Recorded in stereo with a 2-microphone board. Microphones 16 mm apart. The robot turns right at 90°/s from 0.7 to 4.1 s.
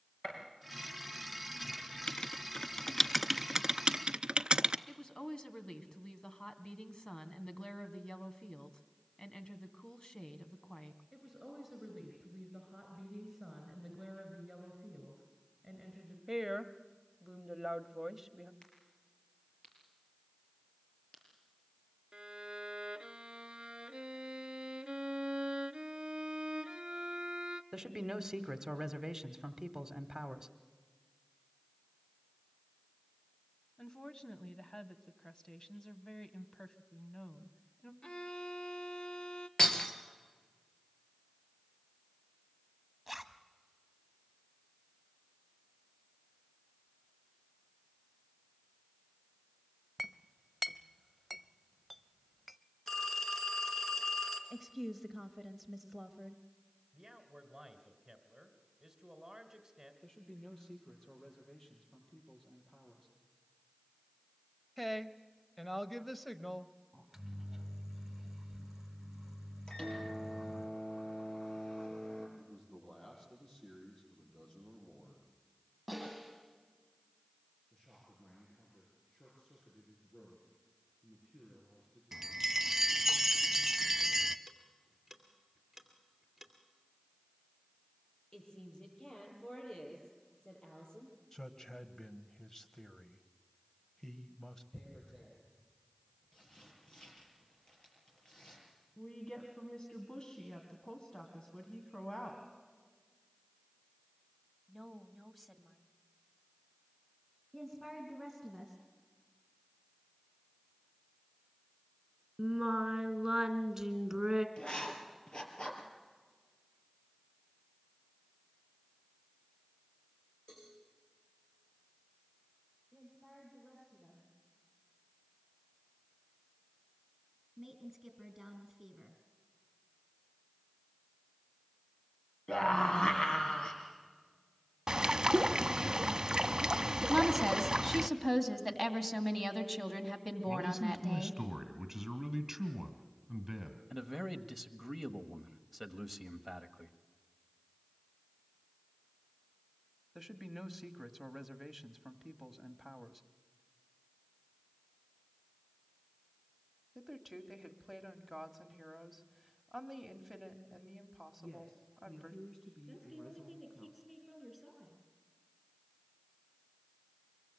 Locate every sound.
0.2 s a gunshot: 80° left, 7.5 m
2.1 s writing: 70° left (ahead or behind), 0.5 m; by 4.8 s 75° right (ahead or behind), 0.5 m
4.9 s a woman speaking: 60° left (ahead or behind), 1.8 m
11.1 s a woman speaking: 5° right (ahead or behind), 3.5 m
16.3 s a woman speaking: 25° right (ahead or behind), 1.0 m
18.6 s a crack: 75° left (ahead or behind), 6 m
22.1 s a violin: 75° right (ahead or behind), 0.6 m
27.7 s a man speaking: 35° right (ahead or behind), 1.1 m
33.8 s a woman speaking: 45° left (ahead or behind), 1.3 m
38.0 s a violin: 70° left (ahead or behind), 0.7 m
39.6 s breaking glass: 40° left (ahead or behind), 2 m
43.1 s a zipper: 10° right (ahead or behind), 1.0 m
50.0 s a clink: 5° right (ahead or behind), 0.5 m
52.9 s a phone ringing: 20° left (ahead or behind), 2.0 m
54.5 s a woman speaking: 5° right (ahead or behind), 1.2 m
56.9 s a man speaking: 20° right (ahead or behind), 1.8 m
60.0 s a man speaking: 45° left (ahead or behind), 6 m
64.8 s a woman speaking: centre (ahead or behind), 0.9 m
66.9 s a microwave: 25° right (ahead or behind), 1.9 m
69.7 s a microwave: 60° left (ahead or behind), 4.5 m
72.4 s a man speaking: 50° left (ahead or behind), 8.5 m
75.9 s a snare drum: 5° left (ahead or behind), 9 m
77.7 s a man speaking: 55° left (ahead or behind), 5.5 m
82.1 s a chime: 25° right (ahead or behind), 0.7 m
84.5 s ticking: 5° right (ahead or behind), 2.5 m
88.3 s a woman speaking: 75° left (ahead or behind), 7 m
91.3 s a man speaking: 30° left (ahead or behind), 1.2 m
94.7 s tearing paper: 60° left (ahead or behind), 7.5 m
99.0 s a woman speaking: 55° left (ahead or behind), 2.5 m
104.7 s a woman speaking: 5° left (ahead or behind), 1.7 m
107.5 s a woman speaking: 30° left (ahead or behind), 3 m
112.4 s singing: 30° right (ahead or behind), 1.8 m
114.6 s writing: 75° left (ahead or behind), 3 m
120.5 s a cowbell: 60° left (ahead or behind), 8 m
122.9 s a woman speaking: 50° left (ahead or behind), 9 m
127.6 s a woman speaking: 15° right (ahead or behind), 3 m
132.5 s a scream: 55° left (ahead or behind), 2.5 m
134.9 s a bird: 50° right (ahead or behind), 0.7 m
137.1 s a woman speaking: 5° left (ahead or behind), 2.5 m
140.5 s a man speaking: 25° right (ahead or behind), 2 m
143.9 s a man speaking: centre (ahead or behind), 1.2 m
150.2 s a man speaking: 10° right (ahead or behind), 1.3 m
156.9 s a woman speaking: 5° right (ahead or behind), 1.6 m
161.4 s a woman speaking: 40° left (ahead or behind), 2.5 m
162.9 s a woman speaking: centre (ahead or behind), 7 m